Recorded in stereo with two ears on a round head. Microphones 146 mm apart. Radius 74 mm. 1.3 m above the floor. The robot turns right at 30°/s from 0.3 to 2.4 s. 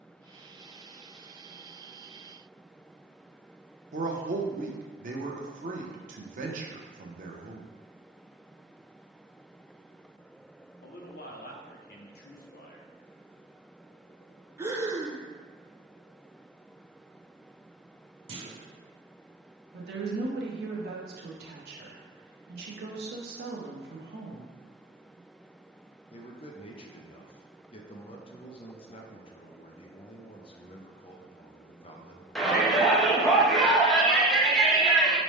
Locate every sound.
3.9 s a man speaking: 50° right (ahead or behind), 0.6 m
10.8 s a man speaking: 65° left (ahead or behind), 0.6 m
14.6 s breathing: 15° right (ahead or behind), 0.6 m
18.3 s a clunk: 35° right (ahead or behind), 0.8 m
19.7 s a woman speaking: 70° right (ahead or behind), 0.8 m
26.1 s a man speaking: 40° left (ahead or behind), 0.6 m
32.4 s a shout: 5° left (ahead or behind), 0.8 m